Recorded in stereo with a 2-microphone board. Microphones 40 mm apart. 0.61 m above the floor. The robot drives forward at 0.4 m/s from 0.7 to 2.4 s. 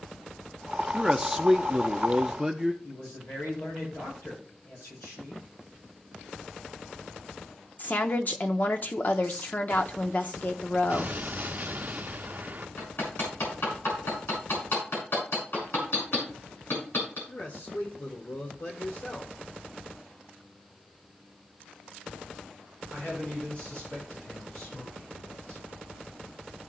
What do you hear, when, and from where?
0.9 s a man speaking: 10° right (ahead or behind), 0.5 m
2.8 s a man speaking: 70° left (ahead or behind), 7 m
7.8 s a woman speaking: 50° left (ahead or behind), 1.1 m
10.9 s an explosion: 45° right (ahead or behind), 0.6 m
12.8 s hammering: 60° left (ahead or behind), 6.5 m
17.3 s a man speaking: 65° left (ahead or behind), 2 m
22.9 s a man speaking: 45° left (ahead or behind), 6.5 m